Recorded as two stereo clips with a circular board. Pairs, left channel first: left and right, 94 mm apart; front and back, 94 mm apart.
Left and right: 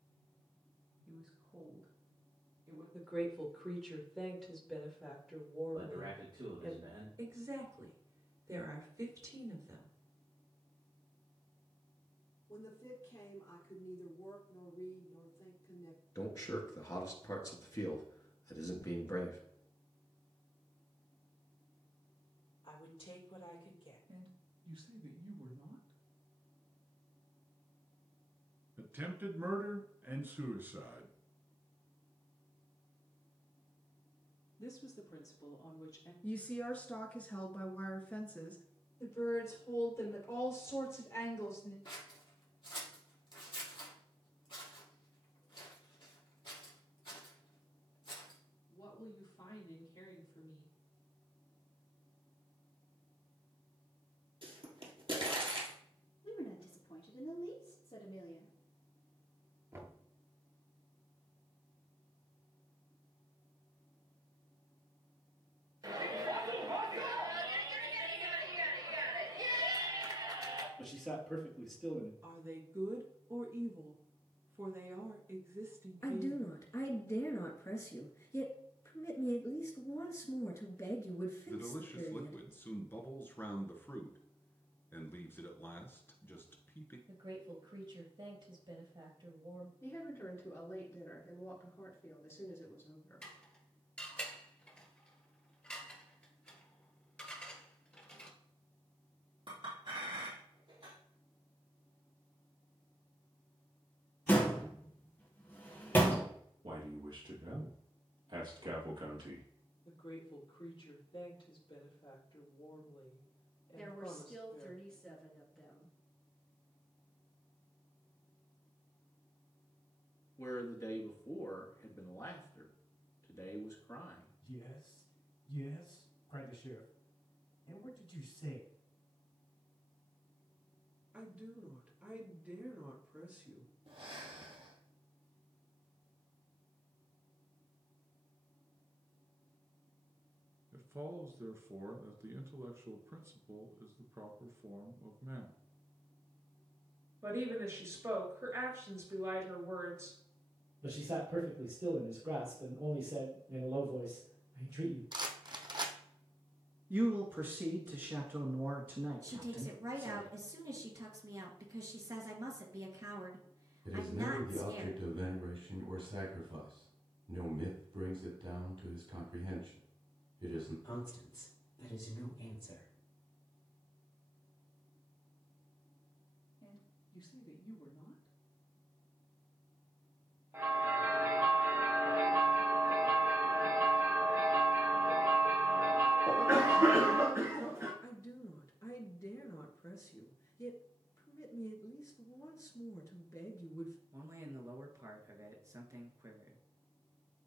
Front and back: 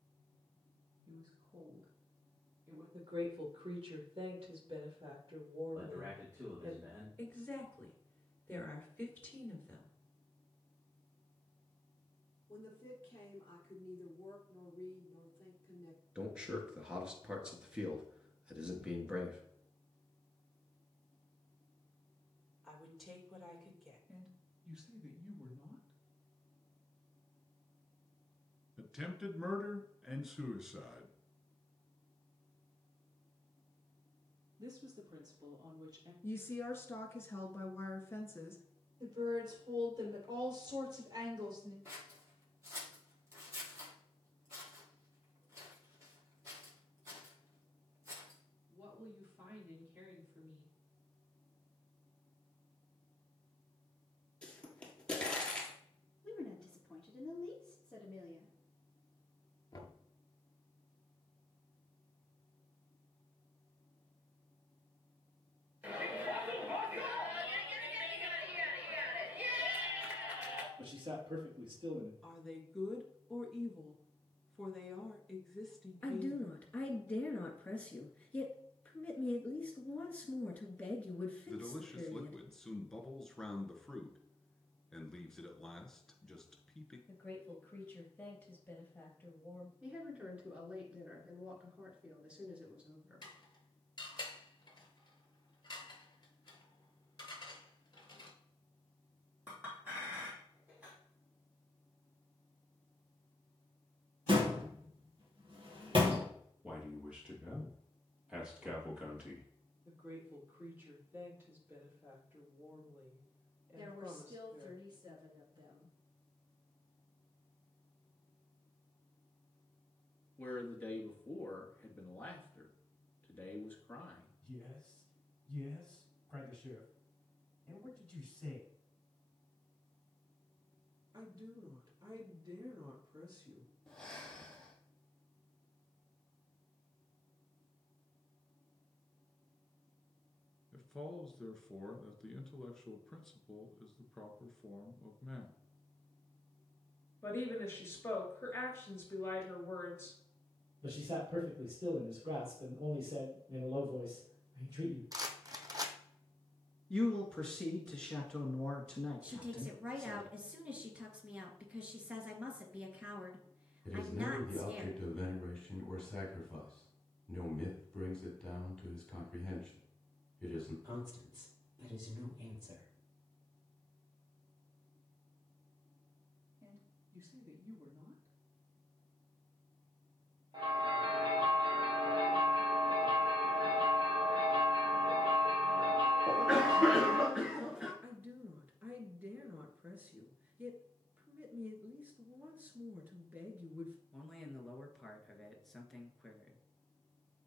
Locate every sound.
1.1 s a woman speaking: 175° left, 1.7 m; by 2.8 s 120° right, 3 m
2.9 s a woman speaking: straight behind, 2.5 m
5.7 s a man speaking: 125° right, 4 m
7.2 s a woman speaking: 65° right, 2 m
12.5 s a woman speaking: 65° left, 2.5 m
16.1 s a man speaking: 105° left, 1.7 m
22.6 s a woman speaking: 90° left, 3.5 m
24.1 s a woman speaking: 95° right, 2 m
28.8 s a man speaking: 100° right, 1.1 m
34.6 s a woman speaking: 135° left, 2.5 m
36.2 s a woman speaking: 30° left, 1.2 m
39.0 s a woman speaking: 145° left, 3 m
41.9 s scissors: 125° left, 2.5 m
48.7 s a woman speaking: 115° left, 2.5 m
54.4 s a pop: 75° right, 1.7 m
56.2 s a woman speaking: 85° left, 3 m
59.7 s knocking: 35° right, 1.2 m
65.8 s a shout: 115° right, 2.5 m
70.8 s a man speaking: straight behind, 2.5 m
72.2 s a woman speaking: 85° right, 1.5 m
76.0 s a woman speaking: 60° left, 1.6 m
81.5 s a man speaking: 80° left, 1.1 m
87.1 s a woman speaking: 70° right, 2 m
89.8 s a woman speaking: 115° left, 1.9 m
93.2 s dishes clattering: 15° left, 1.5 m
99.5 s a clink: 110° right, 3.5 m
104.3 s a door slam: 160° left, 1.9 m
106.6 s a man speaking: 105° right, 2 m
109.8 s a woman speaking: 115° left, 3.5 m
113.8 s a woman speaking: 170° left, 1.9 m
120.4 s a man speaking: 60° left, 1.7 m
124.4 s a man speaking: 75° left, 4 m
131.1 s a woman speaking: 160° right, 2 m
133.9 s breathing: 80° right, 1.6 m
140.7 s a man speaking: 80° right, 1.2 m
147.2 s a woman speaking: 50° right, 1.9 m
150.8 s a man speaking: 135° right, 3.5 m
155.1 s a rattle: 130° right, 0.9 m
156.9 s a man speaking: 65° right, 1.5 m
159.2 s a woman speaking: 110° right, 1.7 m
163.8 s a man speaking: 80° right, 3 m
170.8 s a woman speaking: 125° left, 3 m
176.6 s a woman speaking: 120° left, 3 m
180.5 s a bell: 150° right, 1.8 m
186.3 s a cough: 105° right, 1.3 m
188.0 s a woman speaking: 120° left, 1.6 m
194.1 s a man speaking: 85° right, 1.4 m